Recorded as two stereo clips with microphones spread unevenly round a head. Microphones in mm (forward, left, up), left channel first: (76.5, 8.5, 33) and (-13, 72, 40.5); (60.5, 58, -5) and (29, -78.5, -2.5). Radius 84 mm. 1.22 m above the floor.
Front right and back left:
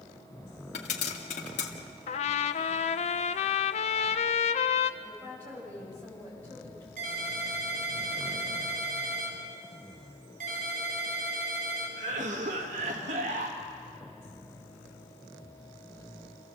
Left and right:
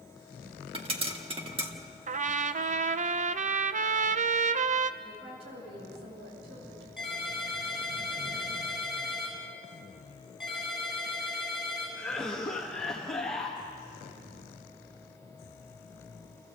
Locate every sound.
0.7 s a pop: 55° right, 2 m
2.1 s a trumpet: 70° right, 0.7 m
5.0 s a woman speaking: 115° right, 8.5 m
7.0 s a ringtone: 170° left, 6 m
12.0 s a cough: 165° left, 1.6 m